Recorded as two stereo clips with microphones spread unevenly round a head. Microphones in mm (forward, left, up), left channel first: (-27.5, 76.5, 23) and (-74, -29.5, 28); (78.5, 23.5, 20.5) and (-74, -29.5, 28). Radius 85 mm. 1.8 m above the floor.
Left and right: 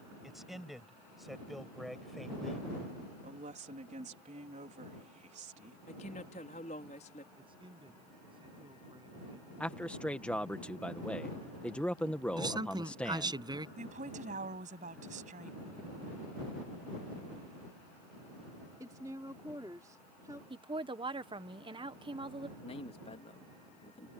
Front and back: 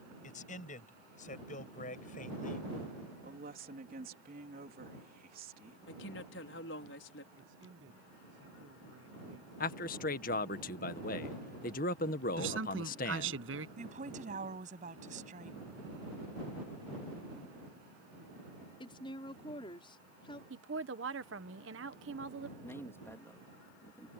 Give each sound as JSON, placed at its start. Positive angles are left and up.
{"t": 0.2, "sound": "a man speaking", "azimuth_deg": -25}
{"t": 3.2, "sound": "a woman speaking", "azimuth_deg": -125}
{"t": 5.9, "sound": "a woman speaking", "azimuth_deg": 25}
{"t": 7.4, "sound": "a man speaking", "azimuth_deg": -155}
{"t": 9.6, "sound": "a man speaking", "azimuth_deg": -15}
{"t": 12.4, "sound": "a man speaking", "azimuth_deg": -165}
{"t": 13.8, "sound": "a woman speaking", "azimuth_deg": -115}
{"t": 18.8, "sound": "a woman speaking", "azimuth_deg": -45}
{"t": 20.5, "sound": "a woman speaking", "azimuth_deg": -155}
{"t": 22.6, "sound": "a man speaking", "azimuth_deg": 95}